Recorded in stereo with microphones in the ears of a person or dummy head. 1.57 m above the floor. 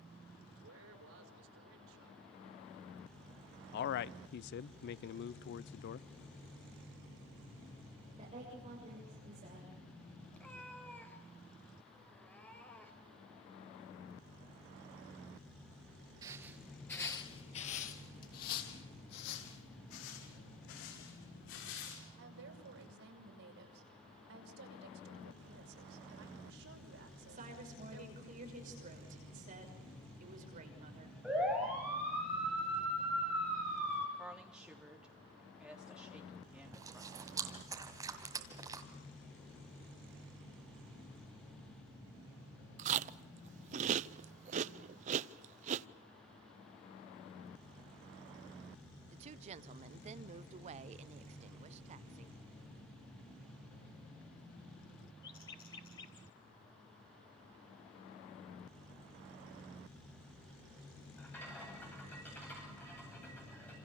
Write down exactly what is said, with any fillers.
All right, he said, making a move towards the door. Cyrus Morgan cleared his throat and said, "It was great, Mother." Carling shivered, passed a shaking hand across The two gentlemen then moved away in the extinguished taxi.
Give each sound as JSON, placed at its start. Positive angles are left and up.
{"t": 0.6, "sound": "a man speaking", "side_deg": -85, "distance_m": 6.0}
{"t": 3.7, "sound": "a man speaking", "side_deg": 60, "distance_m": 0.6}
{"t": 8.2, "sound": "a woman speaking", "side_deg": -40, "distance_m": 7.5}
{"t": 10.3, "sound": "a cat meowing", "side_deg": 5, "distance_m": 3.5}
{"t": 16.2, "sound": "footsteps", "side_deg": -20, "distance_m": 1.7}
{"t": 22.1, "sound": "a woman speaking", "side_deg": -80, "distance_m": 6.0}
{"t": 27.3, "sound": "a woman speaking", "side_deg": -50, "distance_m": 6.0}
{"t": 31.2, "sound": "a siren", "side_deg": -5, "distance_m": 9.5}
{"t": 34.1, "sound": "a woman speaking", "side_deg": -5, "distance_m": 3.5}
{"t": 36.7, "sound": "chewing", "side_deg": -20, "distance_m": 2.0}
{"t": 42.8, "sound": "chewing", "side_deg": -40, "distance_m": 0.7}
{"t": 49.1, "sound": "a woman speaking", "side_deg": -35, "distance_m": 0.6}
{"t": 55.2, "sound": "a bird", "side_deg": 25, "distance_m": 3.0}
{"t": 61.2, "sound": "a rattle", "side_deg": 10, "distance_m": 10.0}